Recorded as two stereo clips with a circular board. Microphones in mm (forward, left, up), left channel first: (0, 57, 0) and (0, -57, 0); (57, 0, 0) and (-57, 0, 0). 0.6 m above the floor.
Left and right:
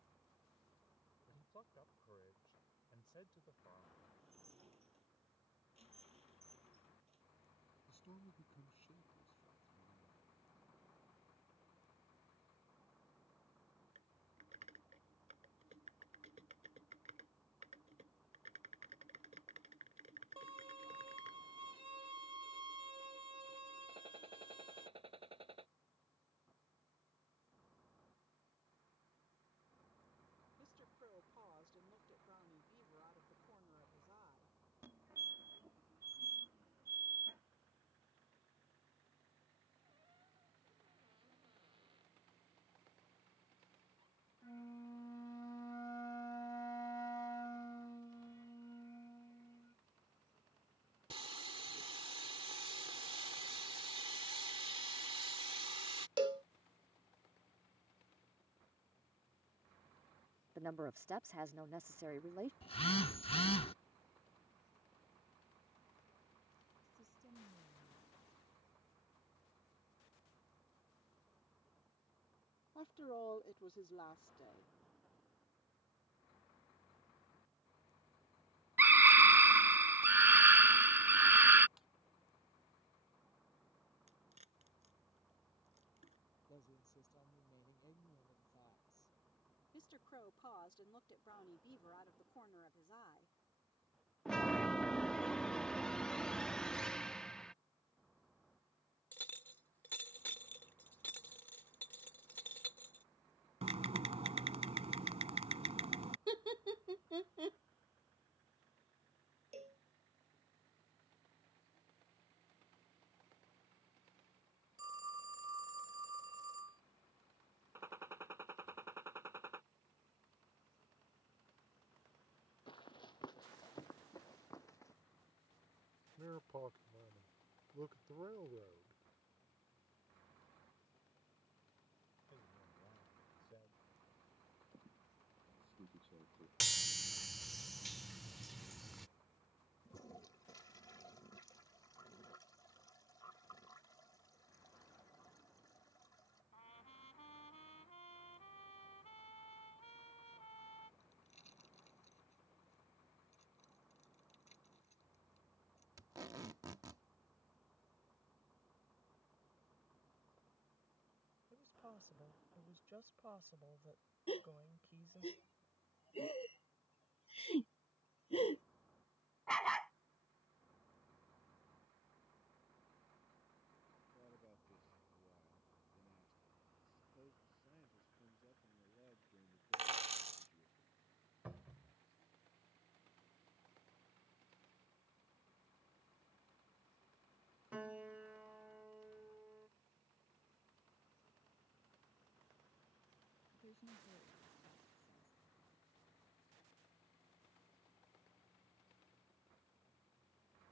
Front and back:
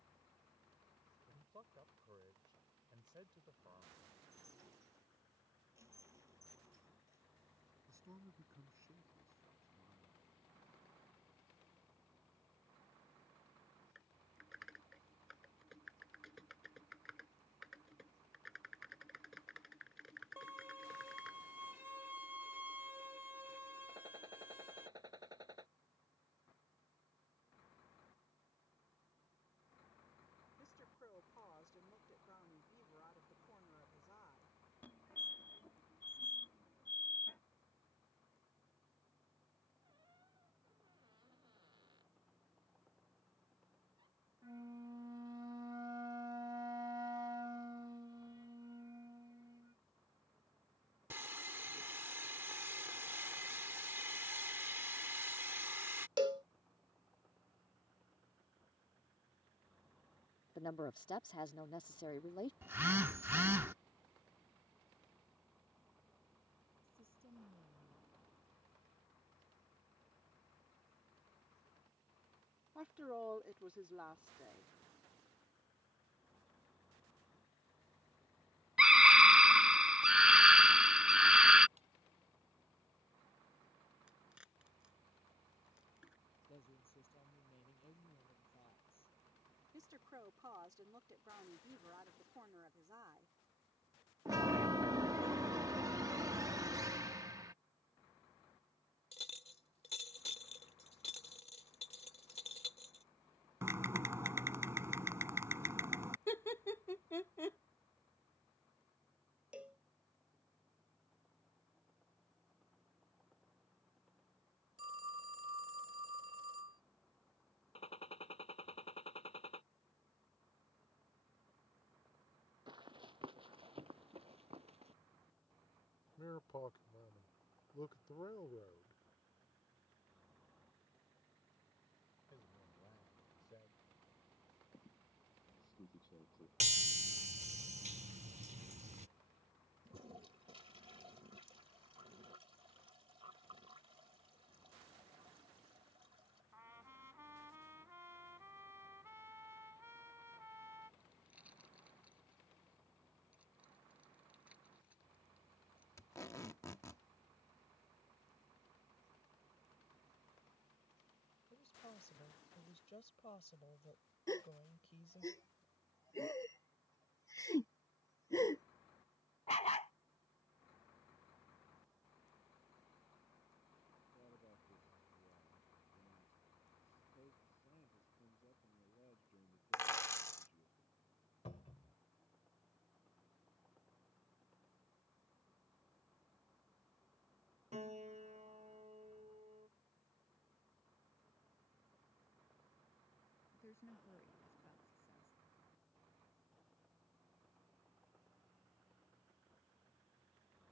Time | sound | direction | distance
1.3 | a man speaking | 135° left | ?
4.2 | dishes clattering | 115° right | ?
7.9 | a man speaking | 115° left | ?
13.9 | typing on a keyboard | 90° right | ?
20.4 | a violin | 110° right | ?
23.9 | a gunshot | 125° right | ?
30.6 | a woman speaking | 55° right | ?
34.8 | a fire alarm | 55° right | ?
39.8 | a squeak | 130° right | ?
44.4 | a flute | 140° left | ?
51.1 | sawing | 115° right | ?
56.2 | a cowbell | 135° right | ?
60.5 | a woman speaking | 25° right | ?
62.6 | a phone buzzing | 110° left | ?
66.8 | a woman speaking | 145° right | ?
72.8 | a woman speaking | 105° left | ?
78.8 | a scream | 110° right | ?
81.8 | a ringtone | 175° right | ?
84.1 | a crack | 100° right | ?
86.5 | a woman speaking | 35° left | ?
89.7 | a woman speaking | 130° left | ?
94.2 | a chime | 170° left | ?
99.1 | a clink | 20° left | ?
103.6 | typing on a keyboard | 115° right | ?
106.3 | laughter | 60° right | ?
109.5 | a cowbell | 100° right | ?
114.8 | a phone ringing | 140° right | ?
117.8 | a gunshot | 25° right | ?
122.7 | running footsteps | 135° left | ?
126.2 | a man speaking | 45° right | ?
132.3 | a man speaking | 50° left | ?
134.7 | a squeak | 55° right | ?
136.6 | a chime | straight behind | ?
139.8 | a toilet flushing | 145° left | ?
146.5 | a trumpet | 110° left | ?
151.0 | a pop | 100° left | ?
156.0 | tape being pulled | 50° right | ?
161.5 | a woman speaking | 20° right | ?
164.3 | a gasp | 60° left | ?
169.5 | a dog barking | 10° left | ?
174.0 | a man speaking | 5° right | ?
179.7 | a dropped coin | 65° right | ?
181.4 | a cupboard door | 15° right | ?
187.7 | a piano | 170° right | ?
193.5 | a woman speaking | 70° left | ?